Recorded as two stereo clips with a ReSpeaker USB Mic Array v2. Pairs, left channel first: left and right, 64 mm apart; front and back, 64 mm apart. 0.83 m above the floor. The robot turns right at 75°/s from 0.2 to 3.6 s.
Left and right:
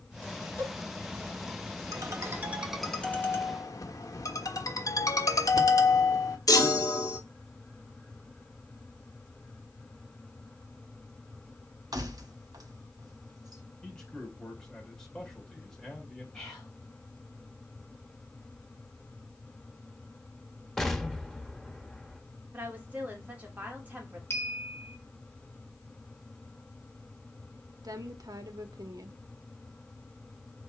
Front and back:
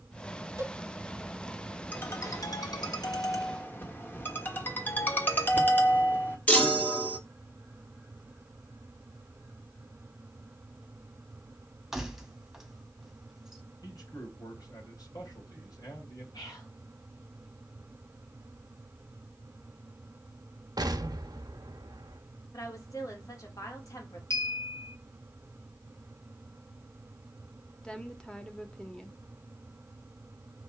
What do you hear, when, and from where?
0.6 s a cowbell: 140° left, 4 m; by 0.8 s 160° left, 4 m
1.9 s a ringtone: 65° right, 1.3 m; by 6.4 s 60° left, 1.3 m
6.5 s a chime: 70° left, 1.5 m
11.9 s keys jangling: 95° right, 1.3 m
13.8 s a man speaking: 10° left, 4 m
16.3 s whispering: 10° left, 3.5 m
20.8 s an explosion: 175° left, 1.0 m
22.5 s a woman speaking: 25° right, 2.5 m
24.3 s a clink: 40° left, 1.7 m
27.8 s a woman speaking: 80° right, 1.3 m